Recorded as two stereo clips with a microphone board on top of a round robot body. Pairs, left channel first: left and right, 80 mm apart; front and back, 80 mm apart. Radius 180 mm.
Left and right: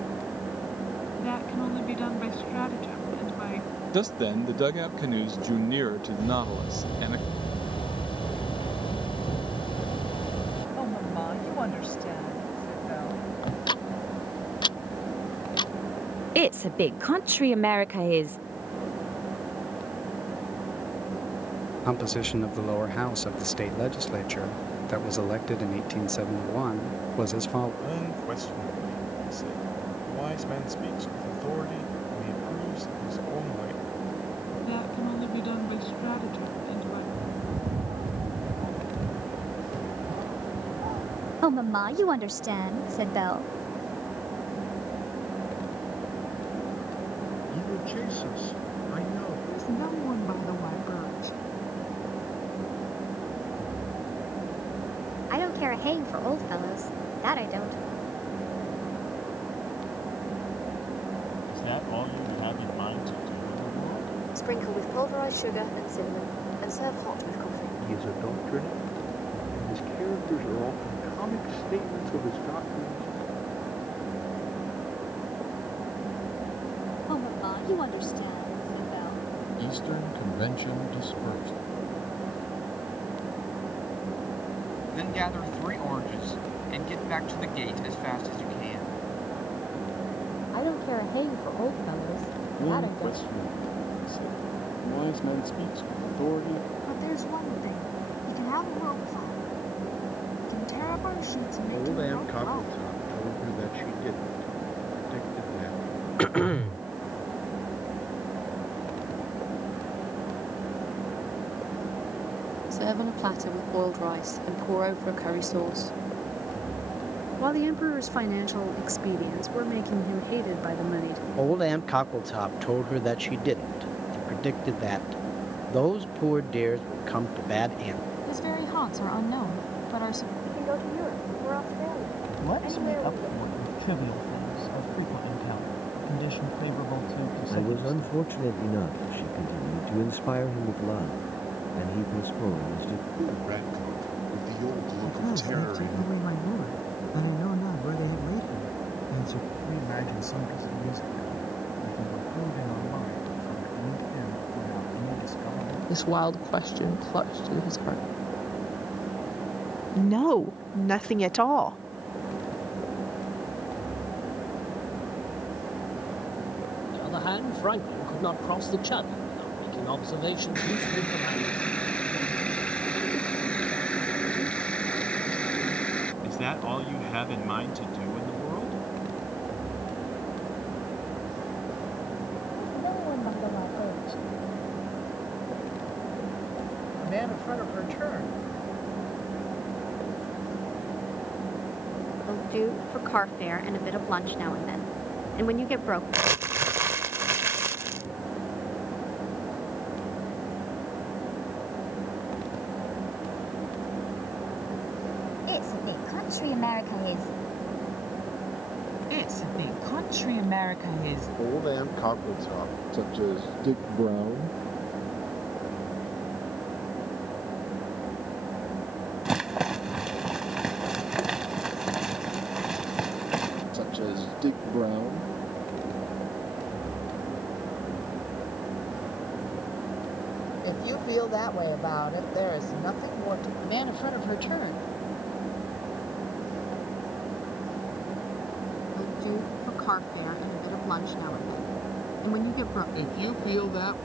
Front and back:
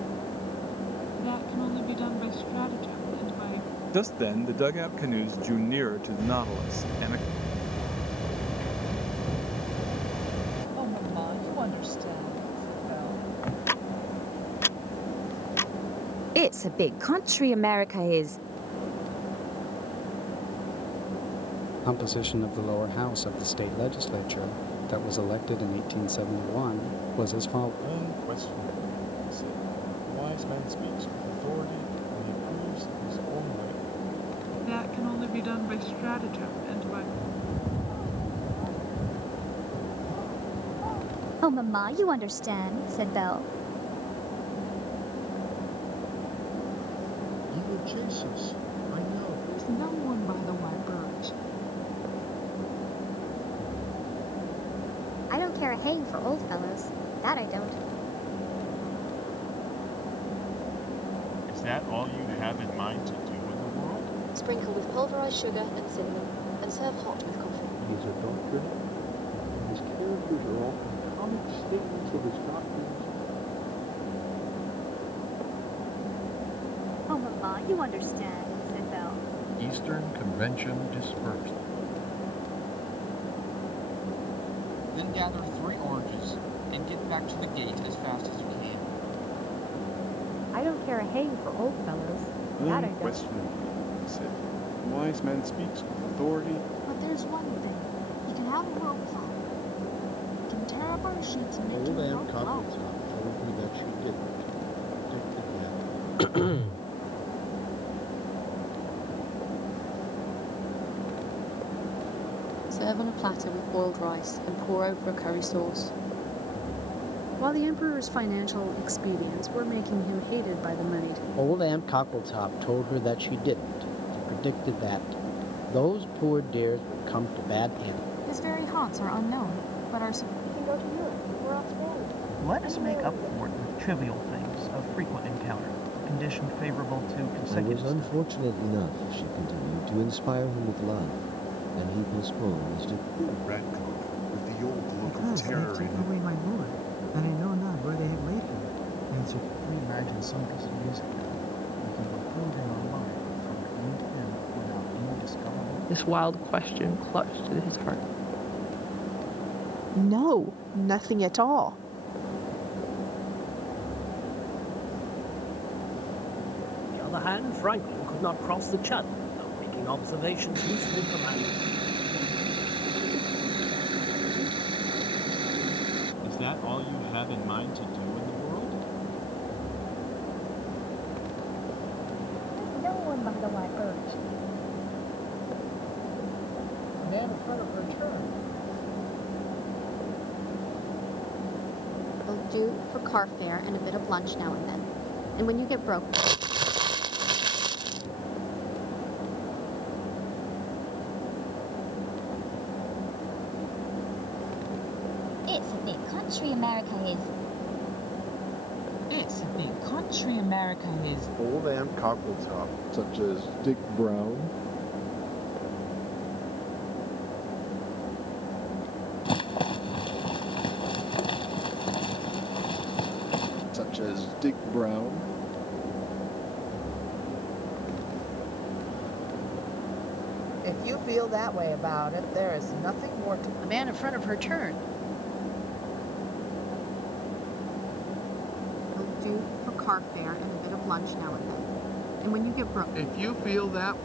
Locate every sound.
1.2 s a woman speaking: 15° left
3.9 s a man speaking: 125° right
6.2 s ticking: 80° left
10.8 s a woman speaking: 165° left
13.4 s ticking: 60° left
16.4 s a woman speaking: 145° right
21.9 s a man speaking: 5° left
27.8 s a man speaking: straight behind
34.6 s a woman speaking: 100° left
37.1 s a bird: 85° right
41.4 s a woman speaking: 135° right
47.5 s a man speaking: 165° left
49.5 s a woman speaking: 35° left
55.3 s a woman speaking: 40° right
61.5 s a man speaking: 85° left
64.3 s a woman speaking: 150° left
67.8 s a man speaking: 175° left
77.1 s a woman speaking: 115° left
79.6 s a man speaking: 75° left
84.9 s a man speaking: 170° left
90.5 s a woman speaking: 120° left
92.6 s a man speaking: 80° left
96.9 s a woman speaking: 40° left
101.7 s a man speaking: 20° left
106.2 s throat clearing: 15° left
112.7 s a woman speaking: 40° right
117.4 s a woman speaking: 140° right
121.4 s a man speaking: 5° left
128.3 s a woman speaking: 50° left
130.4 s a woman speaking: 155° right
132.4 s a man speaking: 100° left
137.5 s a man speaking: 155° left
143.2 s a man speaking: 50° right
145.1 s a man speaking: 135° left
149.5 s a man speaking: 40° left
155.9 s a woman speaking: 70° left
159.9 s a woman speaking: 170° left
166.9 s a man speaking: 60° left
170.6 s a running tap: 165° left
176.2 s a man speaking: 5° right
182.6 s a woman speaking: 75° left
187.0 s a woman speaking: straight ahead
192.3 s a woman speaking: 25° left
196.1 s crumpling: 150° right
205.5 s a woman speaking: 145° left
209.1 s a woman speaking: 35° right
211.4 s a man speaking: 130° left
212.9 s a man speaking: 90° right
219.2 s a rattle: 5° right
223.7 s a man speaking: 90° right
230.6 s a woman speaking: 130° left
233.6 s a woman speaking: 95° left
239.0 s a woman speaking: 130° left
242.9 s a woman speaking: 75° left